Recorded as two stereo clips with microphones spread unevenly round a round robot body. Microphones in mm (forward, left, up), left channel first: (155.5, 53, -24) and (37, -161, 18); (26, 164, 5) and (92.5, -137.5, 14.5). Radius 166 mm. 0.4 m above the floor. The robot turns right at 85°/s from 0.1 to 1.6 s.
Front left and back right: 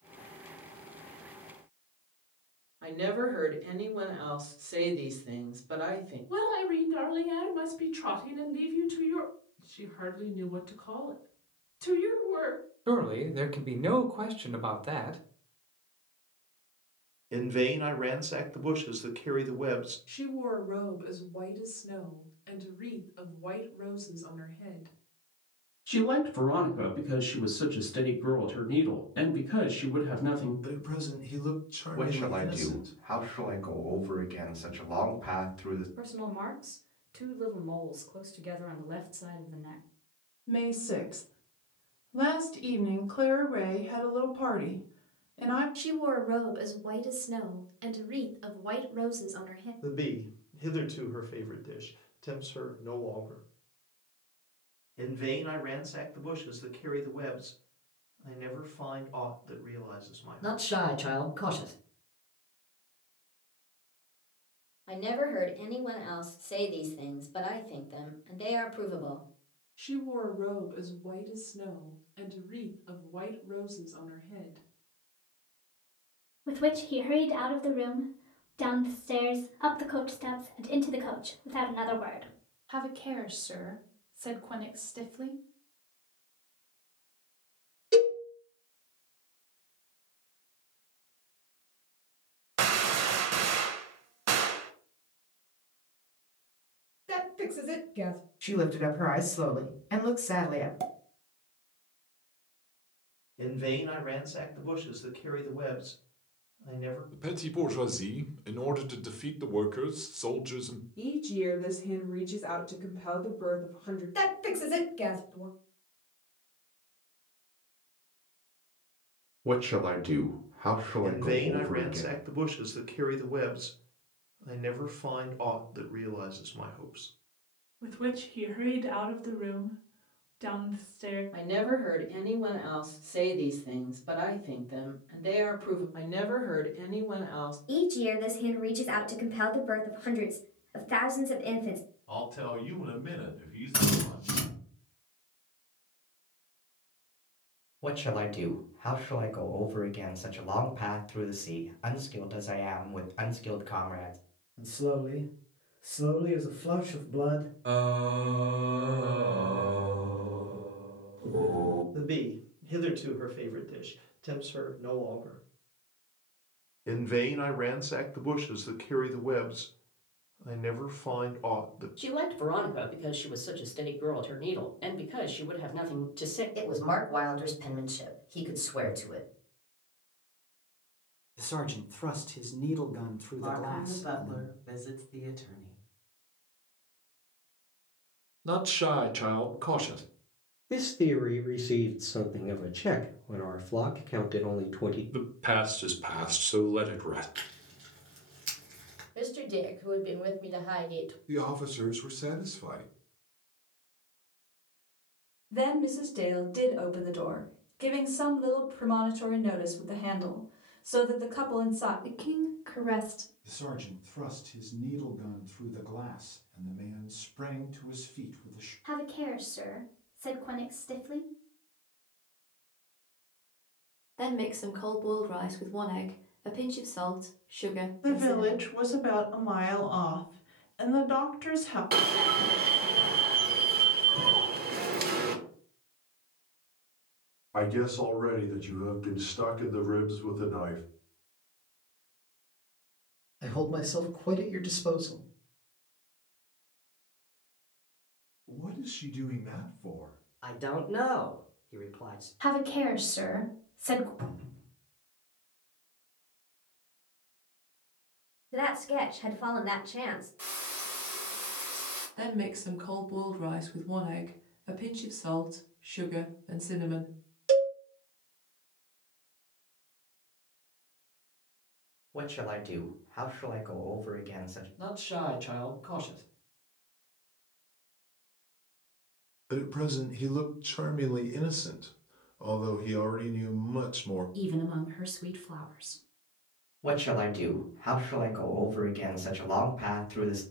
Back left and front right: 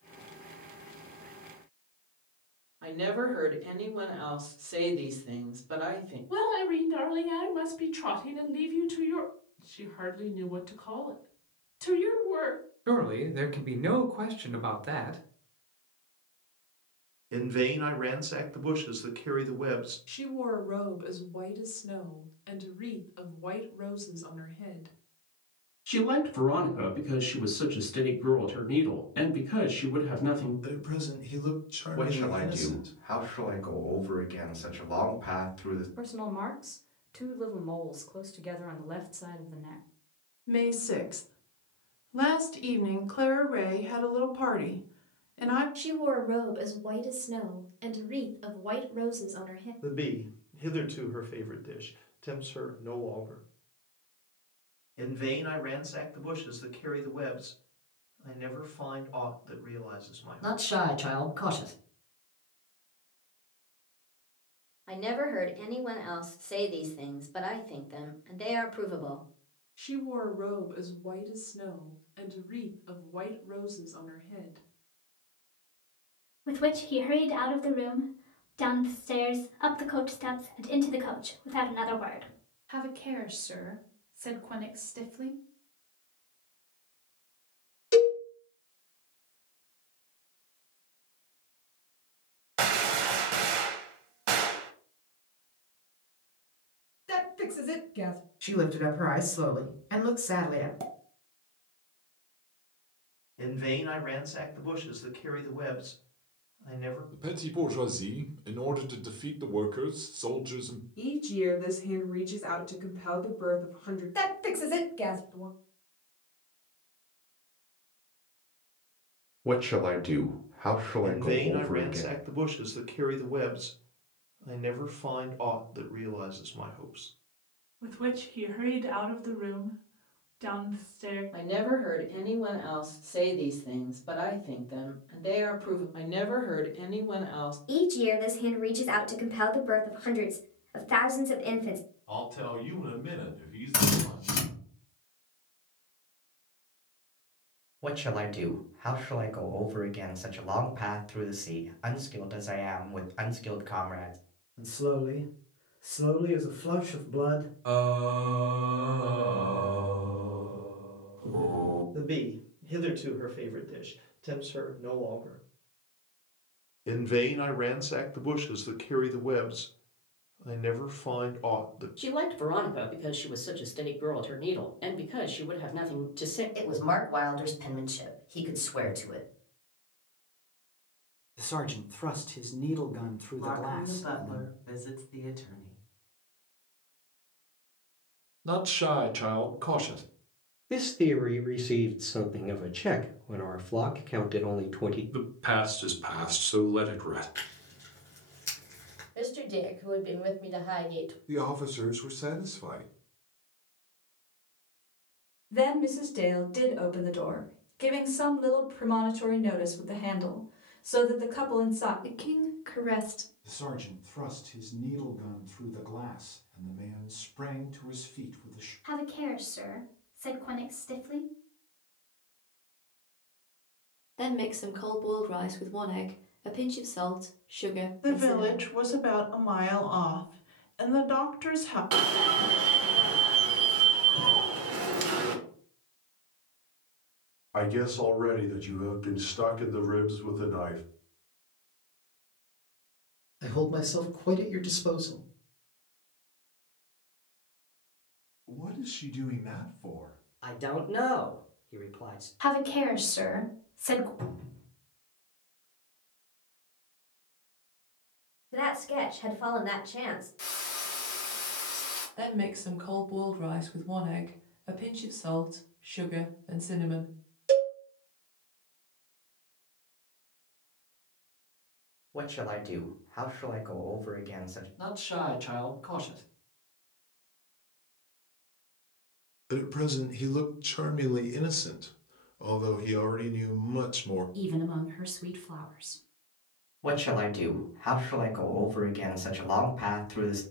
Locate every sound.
2.8 s a woman speaking: 95° right, 1.6 m
6.3 s a woman speaking: 115° left, 2.5 m
12.9 s a man speaking: 50° right, 1.1 m
17.3 s a man speaking: 55° right, 1.2 m
20.1 s a woman speaking: 105° left, 1.3 m
25.9 s a woman speaking: 140° left, 3.5 m
30.6 s a man speaking: 110° left, 2.5 m
31.9 s a man speaking: 150° left, 3 m
36.0 s a woman speaking: 170° right, 1.1 m
40.5 s a woman speaking: 115° left, 1.1 m
45.8 s a woman speaking: 140° right, 1.0 m
49.8 s a man speaking: 30° left, 1.0 m
55.0 s a man speaking: 120° left, 3 m
60.4 s a man speaking: 100° left, 2.5 m
64.9 s a woman speaking: 20° left, 1.5 m
69.8 s a woman speaking: 155° left, 3 m
76.5 s a woman speaking: 140° left, 3 m
82.7 s a woman speaking: 50° right, 1.3 m
87.9 s a cowbell: 150° left, 2 m
92.6 s a gunshot: 95° right, 0.7 m
97.1 s a woman speaking: 165° left, 3 m
98.4 s a man speaking: 75° left, 2.0 m
100.8 s a pop: 125° right, 0.6 m
103.4 s a man speaking: 125° left, 2.5 m
107.1 s a man speaking: 15° right, 0.8 m
111.0 s a woman speaking: 135° left, 2.5 m
114.2 s a woman speaking: 25° left, 1.8 m
119.5 s a man speaking: 170° right, 0.8 m
121.0 s a man speaking: 120° right, 0.9 m
127.8 s a woman speaking: 85° right, 1.4 m
131.3 s a woman speaking: 175° left, 1.4 m
135.9 s a woman speaking: 80° left, 1.0 m
137.7 s a woman speaking: 105° left, 2.0 m
142.1 s a man speaking: 120° left, 2.5 m
143.7 s a drill: 130° left, 2.5 m
147.8 s a man speaking: 10° left, 1.9 m
154.6 s a man speaking: 90° left, 1.9 m
157.7 s singing: 70° right, 0.8 m
161.9 s a man speaking: 135° right, 1.1 m
166.9 s a man speaking: 95° left, 0.8 m
172.0 s a woman speaking: 50° left, 1.5 m
176.6 s a woman speaking: 120° left, 2.5 m
181.4 s a man speaking: 35° left, 0.9 m
183.4 s a woman speaking: 125° left, 3.5 m
188.4 s a man speaking: 105° right, 1.0 m
190.7 s a man speaking: 20° left, 0.9 m
195.1 s a man speaking: 65° right, 1.0 m
197.3 s tearing paper: 175° right, 1.5 m
199.2 s a woman speaking: 90° right, 1.7 m
201.3 s a man speaking: 155° right, 1.0 m
205.5 s a woman speaking: 155° left, 2.0 m
212.0 s a woman speaking: 125° left, 1.4 m
213.4 s a man speaking: 170° left, 1.9 m
218.8 s a woman speaking: 155° left, 3.5 m
224.2 s a woman speaking: 95° left, 0.8 m
228.0 s a woman speaking: 80° left, 1.6 m
231.9 s an alarm: 75° right, 0.8 m
237.5 s a man speaking: 150° left, 3 m
243.4 s a man speaking: 135° left, 1.9 m
248.5 s a man speaking: 115° left, 3 m
250.4 s a man speaking: 100° left, 0.9 m
252.4 s a woman speaking: 120° left, 1.9 m
254.2 s a cupboard door: 145° right, 1.7 m
258.5 s a woman speaking: 130° left, 2.5 m
260.4 s frying: 150° left, 1.5 m
262.2 s a woman speaking: 160° right, 1.8 m
267.5 s a cowbell: 125° right, 1.1 m
272.1 s a man speaking: 45° left, 1.4 m
274.8 s a man speaking: 125° left, 3 m
279.5 s a man speaking: 120° left, 0.8 m
284.3 s a woman speaking: 95° right, 2 m
286.8 s a man speaking: 125° left, 3 m